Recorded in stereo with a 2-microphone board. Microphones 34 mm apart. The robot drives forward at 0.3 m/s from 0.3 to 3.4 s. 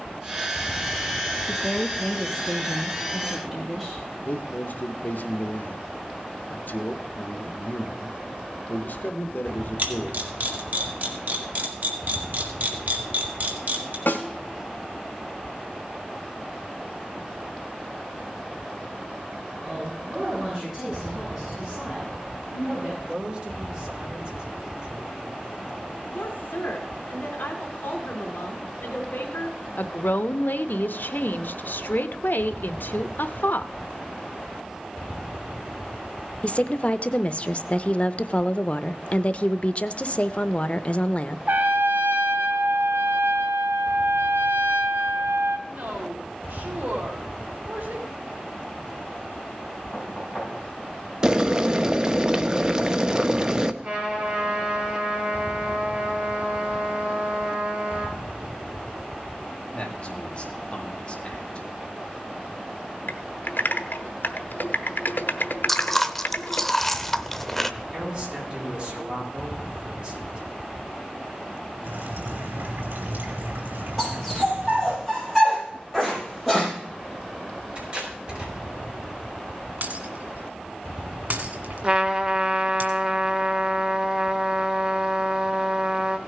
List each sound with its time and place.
1.5 s a woman speaking: 5° right (ahead or behind), 0.9 m
4.2 s a man speaking: 60° left (ahead or behind), 1.1 m
9.8 s a camera shutter: 60° right (ahead or behind), 2.0 m
14.1 s a snare drum: 70° left (ahead or behind), 2.5 m
19.6 s a woman speaking: 10° right (ahead or behind), 7.5 m
23.0 s a man speaking: 35° right (ahead or behind), 3 m
26.1 s a woman speaking: 70° left (ahead or behind), 3 m
29.8 s a woman speaking: 65° left (ahead or behind), 0.8 m
36.4 s a woman speaking: 35° left (ahead or behind), 0.6 m
41.5 s a trumpet: 70° right (ahead or behind), 0.8 m
45.7 s a woman speaking: 75° right (ahead or behind), 2.5 m
49.9 s knocking: 10° right (ahead or behind), 6.5 m
51.2 s boiling: 25° right (ahead or behind), 0.6 m
53.8 s a trumpet: 45° right (ahead or behind), 5.5 m
59.7 s a man speaking: 25° left (ahead or behind), 2.5 m
63.1 s typing on a keyboard: 75° left (ahead or behind), 0.8 m
65.7 s chewing: 10° left (ahead or behind), 0.6 m
67.9 s a man speaking: 35° right (ahead or behind), 6.5 m
71.8 s dripping: 75° right (ahead or behind), 2.5 m
74.0 s a dog barking: 5° right (ahead or behind), 6.5 m
77.8 s tape being pulled: 35° right (ahead or behind), 4.5 m
79.8 s breaking glass: 60° right (ahead or behind), 1.8 m
81.8 s a trumpet: 30° right (ahead or behind), 1.0 m